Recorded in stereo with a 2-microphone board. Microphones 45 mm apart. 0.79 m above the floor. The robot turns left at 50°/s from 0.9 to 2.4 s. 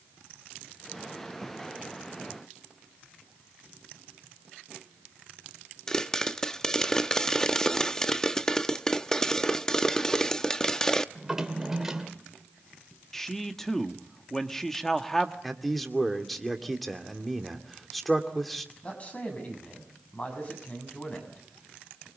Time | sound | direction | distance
5.9 | a pop | 15° left (ahead or behind) | 0.8 m
11.2 | a drawer | 10° right (ahead or behind) | 1.7 m
13.1 | a man speaking | 10° left (ahead or behind) | 1.6 m
15.4 | a man speaking | centre (ahead or behind) | 2.5 m
18.8 | a man speaking | 35° left (ahead or behind) | 6.5 m